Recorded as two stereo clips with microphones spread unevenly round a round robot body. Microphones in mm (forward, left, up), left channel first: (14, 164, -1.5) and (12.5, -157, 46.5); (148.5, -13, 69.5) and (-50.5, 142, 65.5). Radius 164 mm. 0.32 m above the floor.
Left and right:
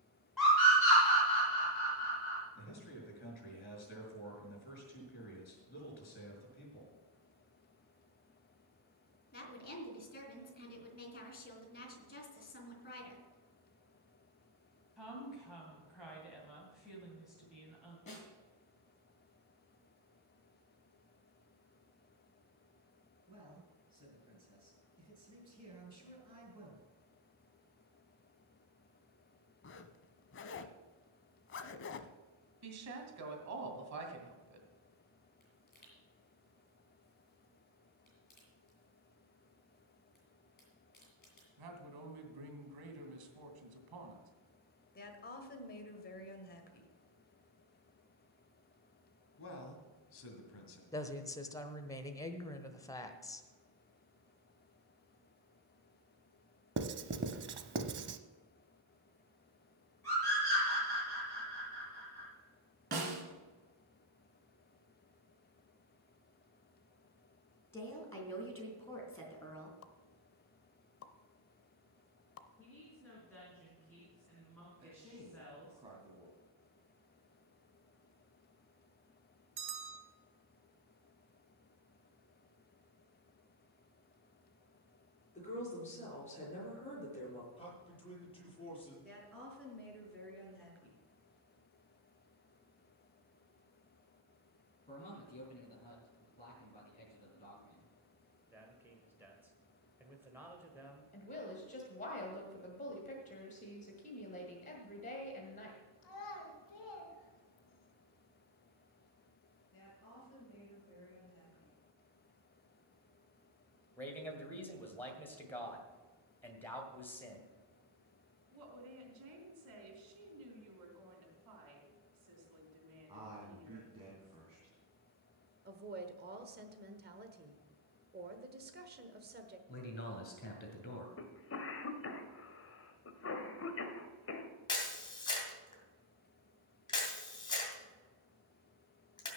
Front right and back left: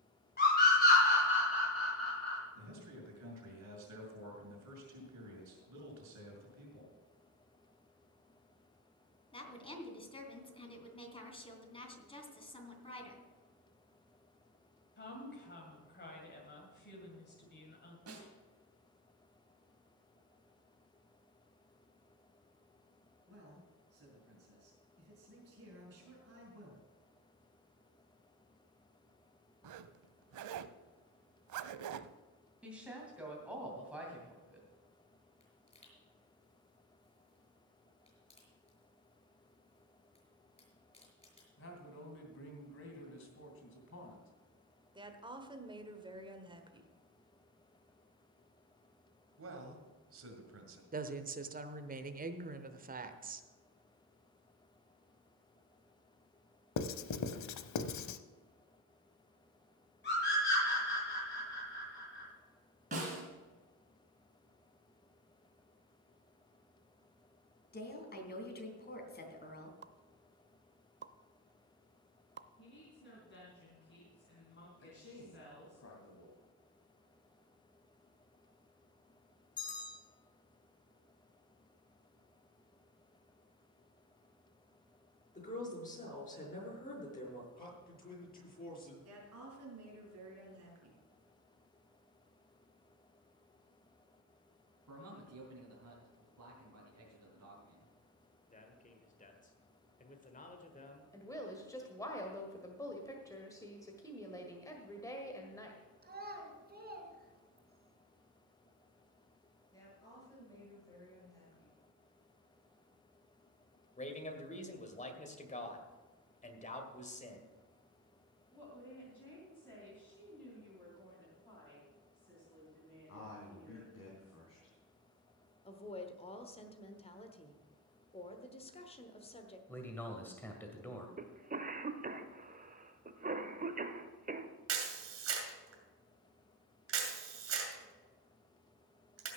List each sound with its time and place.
0.4 s a scream: 5° left, 2.5 m; by 2.4 s 30° left, 4.5 m
2.5 s a man speaking: 150° left, 6 m
9.3 s a woman speaking: 30° left, 3 m
15.0 s a woman speaking: 5° left, 2.5 m
18.1 s a snare drum: 150° left, 3.5 m
23.3 s a man speaking: 170° right, 6 m
29.6 s a zipper: 145° left, 0.6 m
32.6 s a woman speaking: 135° right, 2.5 m
35.4 s a pop: 25° left, 6.5 m
41.6 s a man speaking: 80° right, 2.5 m
45.0 s a woman speaking: 85° left, 1.6 m
49.4 s a man speaking: 125° left, 2.0 m
50.9 s a woman speaking: 145° left, 1.0 m
56.8 s writing: 30° right, 0.7 m
60.0 s a scream: 10° left, 6.5 m
62.9 s a snare drum: 155° right, 3 m
67.7 s a woman speaking: 10° left, 3.5 m
69.8 s a pop: 110° left, 0.7 m
72.6 s a woman speaking: 5° left, 3.5 m
74.8 s a man speaking: 15° right, 2.5 m
79.6 s a bell: 105° right, 2 m
85.3 s a woman speaking: 20° left, 6 m
87.6 s a man speaking: 15° left, 7 m
89.0 s a woman speaking: 175° left, 4.5 m
94.9 s a man speaking: 160° left, 3.5 m
98.5 s a man speaking: straight ahead, 1.5 m
101.1 s a woman speaking: 35° left, 1.7 m
106.0 s a child speaking: 90° left, 2.5 m
109.7 s a woman speaking: 30° left, 5 m
114.0 s a man speaking: 15° left, 2 m
118.5 s a woman speaking: 120° right, 3.5 m
123.1 s a man speaking: 15° right, 3.5 m
125.7 s a woman speaking: 60° right, 1.3 m
129.7 s a man speaking: 45° left, 2 m
131.2 s a cough: 100° left, 1.2 m
134.7 s a camera shutter: 160° left, 2.5 m